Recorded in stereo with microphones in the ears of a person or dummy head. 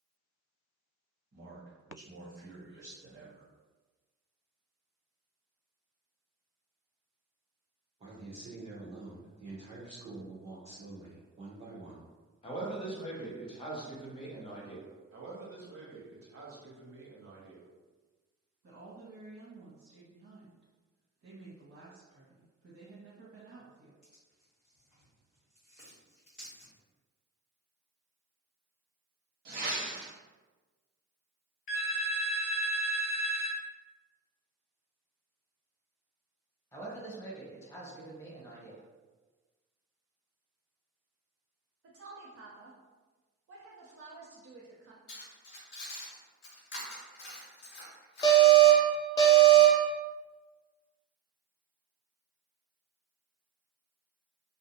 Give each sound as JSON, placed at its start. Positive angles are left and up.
{"t": 1.3, "sound": "a man speaking", "side_deg": -60, "distance_m": 1.0}
{"t": 8.0, "sound": "a man speaking", "side_deg": -35, "distance_m": 0.8}
{"t": 12.4, "sound": "a man speaking", "side_deg": 30, "distance_m": 0.5}
{"t": 15.1, "sound": "a man speaking", "side_deg": -70, "distance_m": 0.7}
{"t": 18.6, "sound": "a woman speaking", "side_deg": -85, "distance_m": 1.5}
{"t": 24.0, "sound": "tearing paper", "side_deg": 0, "distance_m": 1.0}
{"t": 29.4, "sound": "a whoosh", "side_deg": -60, "distance_m": 0.8}
{"t": 31.7, "sound": "a phone ringing", "side_deg": 70, "distance_m": 0.7}
{"t": 36.7, "sound": "a man speaking", "side_deg": 20, "distance_m": 0.7}
{"t": 41.8, "sound": "a woman speaking", "side_deg": -80, "distance_m": 0.8}
{"t": 45.1, "sound": "cutlery clinking", "side_deg": 60, "distance_m": 1.0}
{"t": 48.2, "sound": "an alarm", "side_deg": 25, "distance_m": 0.6}